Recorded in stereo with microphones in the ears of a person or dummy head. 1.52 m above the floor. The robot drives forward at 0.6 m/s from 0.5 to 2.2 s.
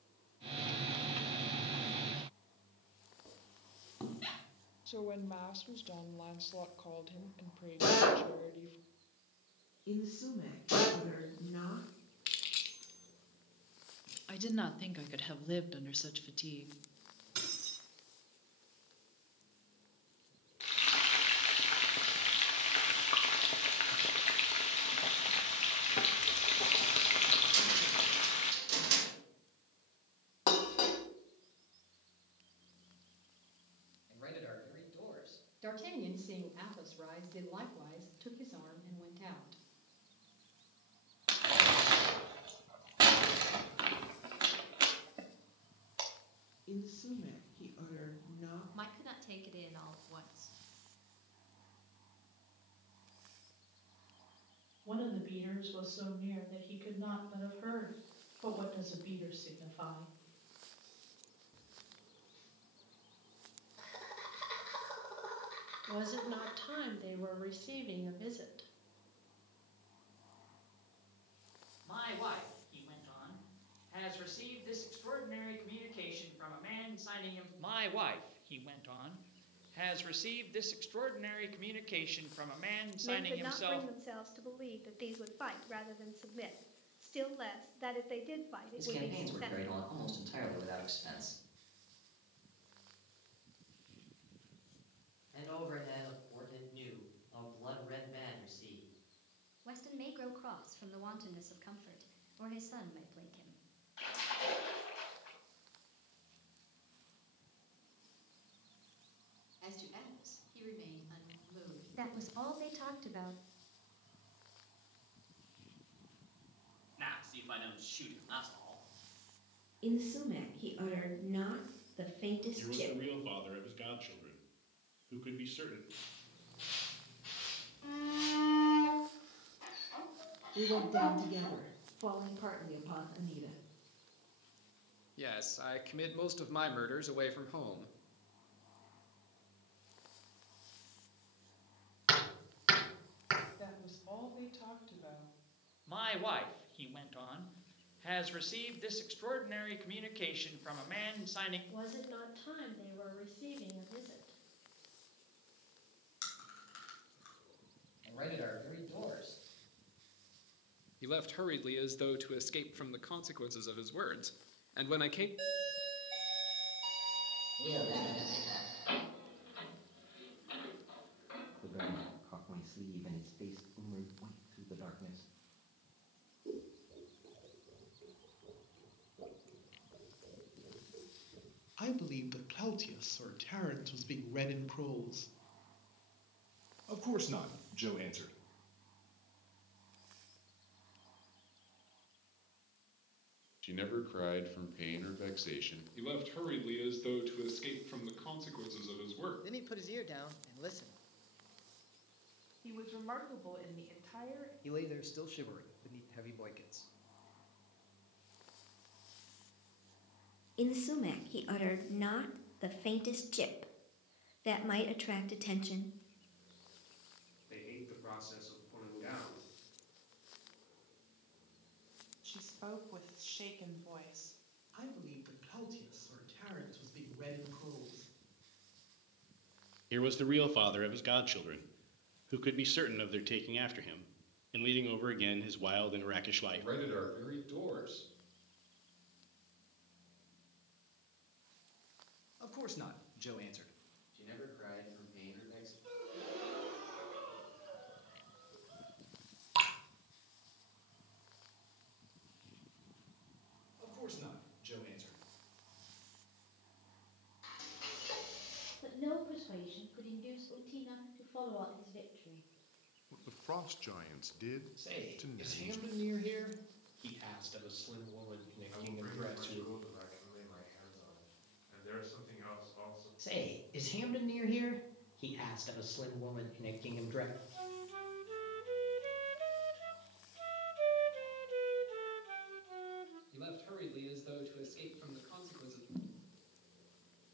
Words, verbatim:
So when mass was done, Lancelot called him and prayed for charity. Insumek, other not. I did not think I could have lived under such fatigue. Right at our very doors. D'Artagnan, seeing Athos rise, did likewise, took his arm, and went out. Insumek, he uttered not. Mike could not take it in all at once. One of the beaters was so near that he could not but have heard. But what does a beater signify? Was it not time they were receiving a visit? My wife, he went on, has received this extraordinary communication from a man signing him. My wife, he went on, has received this extraordinary communication from a man signing himself. Men could not bring themselves to believe that these would fight rather than submit. Still less that if they did fight, it His would be successful. His campaigns were carried on almost entirely without expense. And overhead a portent new, a blood-red banner see. Weston may grow cross from the wantonness of comfort, or his son may plague him. As to Athos, he remained unmoved. That was all they talked about. Now, see if I don't shoot him, that's all. Insumek, he uttered not the faintest chip. Here was the real father of his godchildren, who could be certain. We went down together, falling partly upon Anita. Yes, I commit most of my murders away from home. That was all they talked about. My wife, he went on, has received this extraordinary communication from a man signing. Was it not time they were receiving a visit? And right at our very doors. He left hurriedly as though to escape from the consequences of his words. And when I came... The Baron caught my sleeve and his face glimmered white through the darkness. I believed that Plautius or Terence was being read in prose. Of course not, Joe answered. She never cried from pain or vexation. He left hurriedly as though to escape from the consequences of his work. Then he put his ear down and listened. He was remarkable in the entire... He lay there still shivering beneath heavy blankets. Insumek, he uttered not the faintest chip that might attract attention. They hate the process of pulling down. She spoke with shaken voice. I believed that Plautius or Terence was being read in prose. Here was the real father of his godchildren, who could be certain of their taking after him, and leading over again his wild and rakish life. Right at our very doors. Of course not, Joe answered. She never cried from pain or vexation. Of course not, Joe answered. But no persuasion could induce Utina to follow out his victory. What the frost giants did... Say, is Hampton near here? He asked of a slim woman in a gingham dress who... I can lay my hands on it. And there is something else also. Say, is Hampton near here? He asked of a slim woman in a gingham dress. He left hurriedly as though to escape from the consequences.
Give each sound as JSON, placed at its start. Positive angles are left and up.
{"t": 3.2, "sound": "a squeak", "side_deg": 5, "distance_m": 3.0}
{"t": 4.9, "sound": "a woman speaking", "side_deg": 35, "distance_m": 0.7}
{"t": 7.8, "sound": "a drill", "side_deg": 80, "distance_m": 5.0}
{"t": 9.9, "sound": "a woman speaking", "side_deg": 75, "distance_m": 1.4}
{"t": 12.3, "sound": "keys jangling", "side_deg": 50, "distance_m": 0.6}
{"t": 14.3, "sound": "a woman speaking", "side_deg": 5, "distance_m": 0.9}
{"t": 17.4, "sound": "keys jangling", "side_deg": -80, "distance_m": 5.0}
{"t": 20.6, "sound": "frying", "side_deg": 35, "distance_m": 0.9}
{"t": 27.5, "sound": "a cupboard door", "side_deg": -60, "distance_m": 2.0}
{"t": 30.5, "sound": "dishes clattering", "side_deg": 40, "distance_m": 1.4}
{"t": 34.1, "sound": "a man speaking", "side_deg": 85, "distance_m": 3.5}
{"t": 35.6, "sound": "a woman speaking", "side_deg": -20, "distance_m": 3.0}
{"t": 41.3, "sound": "crumpling", "side_deg": -20, "distance_m": 1.1}
{"t": 46.7, "sound": "a woman speaking", "side_deg": 35, "distance_m": 0.8}
{"t": 48.7, "sound": "a woman speaking", "side_deg": -85, "distance_m": 1.6}
{"t": 54.9, "sound": "a woman speaking", "side_deg": -40, "distance_m": 4.0}
{"t": 61.5, "sound": "laughter", "side_deg": -5, "distance_m": 2.5}
{"t": 65.9, "sound": "a woman speaking", "side_deg": -25, "distance_m": 1.8}
{"t": 71.8, "sound": "a man speaking", "side_deg": 65, "distance_m": 3.5}
{"t": 77.6, "sound": "a man speaking", "side_deg": -45, "distance_m": 1.0}
{"t": 83.0, "sound": "a woman speaking", "side_deg": -5, "distance_m": 1.4}
{"t": 88.8, "sound": "a man speaking", "side_deg": -55, "distance_m": 4.5}
{"t": 95.3, "sound": "a man speaking", "side_deg": 70, "distance_m": 4.5}
{"t": 99.7, "sound": "a woman speaking", "side_deg": -50, "distance_m": 1.2}
{"t": 104.0, "sound": "a splash", "side_deg": 60, "distance_m": 5.5}
{"t": 109.6, "sound": "a woman speaking", "side_deg": -85, "distance_m": 3.0}
{"t": 112.0, "sound": "a woman speaking", "side_deg": -60, "distance_m": 1.3}
{"t": 117.0, "sound": "a man speaking", "side_deg": -80, "distance_m": 3.0}
{"t": 119.8, "sound": "a woman speaking", "side_deg": -35, "distance_m": 1.6}
{"t": 122.6, "sound": "a man speaking", "side_deg": -35, "distance_m": 2.5}
{"t": 125.9, "sound": "footsteps", "side_deg": 25, "distance_m": 1.6}
{"t": 127.8, "sound": "a shout", "side_deg": 90, "distance_m": 5.5}
{"t": 130.6, "sound": "a woman speaking", "side_deg": -45, "distance_m": 1.2}
{"t": 135.2, "sound": "a man speaking", "side_deg": 65, "distance_m": 0.8}
{"t": 142.1, "sound": "hammering", "side_deg": -70, "distance_m": 4.5}
{"t": 143.6, "sound": "a woman speaking", "side_deg": 20, "distance_m": 2.5}
{"t": 145.9, "sound": "a man speaking", "side_deg": 0, "distance_m": 1.6}
{"t": 151.7, "sound": "a woman speaking", "side_deg": 40, "distance_m": 1.4}
{"t": 156.2, "sound": "chewing", "side_deg": 75, "distance_m": 3.0}
{"t": 158.1, "sound": "a man speaking", "side_deg": 35, "distance_m": 3.5}
{"t": 161.0, "sound": "a man speaking", "side_deg": 60, "distance_m": 0.6}
{"t": 165.4, "sound": "a doorbell", "side_deg": -30, "distance_m": 3.0}
{"t": 168.8, "sound": "a door slam", "side_deg": 85, "distance_m": 5.5}
{"t": 171.6, "sound": "a man speaking", "side_deg": -15, "distance_m": 1.3}
{"t": 176.4, "sound": "scissors", "side_deg": -25, "distance_m": 0.8}
{"t": 181.8, "sound": "a woman speaking", "side_deg": 45, "distance_m": 1.0}
{"t": 186.9, "sound": "a man speaking", "side_deg": -40, "distance_m": 1.2}
{"t": 193.6, "sound": "a man speaking", "side_deg": 45, "distance_m": 1.0}
{"t": 195.9, "sound": "a man speaking", "side_deg": 0, "distance_m": 2.0}
{"t": 199.4, "sound": "a man speaking", "side_deg": 15, "distance_m": 0.6}
{"t": 202.6, "sound": "a woman speaking", "side_deg": -10, "distance_m": 1.3}
{"t": 204.6, "sound": "a man speaking", "side_deg": 40, "distance_m": 0.9}
{"t": 210.6, "sound": "a woman speaking", "side_deg": 35, "distance_m": 0.8}
{"t": 217.5, "sound": "a man speaking", "side_deg": 55, "distance_m": 3.5}
{"t": 222.2, "sound": "a woman speaking", "side_deg": -30, "distance_m": 1.3}
{"t": 224.7, "sound": "a woman speaking", "side_deg": -80, "distance_m": 4.0}
{"t": 229.9, "sound": "a man speaking", "side_deg": -60, "distance_m": 0.8}
{"t": 236.5, "sound": "a man speaking", "side_deg": -85, "distance_m": 3.5}
{"t": 242.4, "sound": "a man speaking", "side_deg": 60, "distance_m": 1.0}
{"t": 244.1, "sound": "a man speaking", "side_deg": 70, "distance_m": 4.0}
{"t": 245.8, "sound": "a gasp", "side_deg": -40, "distance_m": 5.5}
{"t": 249.6, "sound": "dripping", "side_deg": -30, "distance_m": 1.3}
{"t": 253.8, "sound": "a man speaking", "side_deg": -45, "distance_m": 4.5}
{"t": 257.4, "sound": "frying", "side_deg": 60, "distance_m": 4.0}
{"t": 258.8, "sound": "a woman speaking", "side_deg": 40, "distance_m": 1.5}
{"t": 263.1, "sound": "a man speaking", "side_deg": 80, "distance_m": 0.5}
{"t": 264.8, "sound": "a man speaking", "side_deg": -30, "distance_m": 3.0}
{"t": 268.7, "sound": "a man speaking", "side_deg": 75, "distance_m": 3.0}
{"t": 273.2, "sound": "a man speaking", "side_deg": 45, "distance_m": 1.3}
{"t": 277.4, "sound": "a flute", "side_deg": -30, "distance_m": 0.6}
{"t": 283.3, "sound": "a man speaking", "side_deg": -85, "distance_m": 3.5}
{"t": 285.9, "sound": "a thud", "side_deg": -5, "distance_m": 1.4}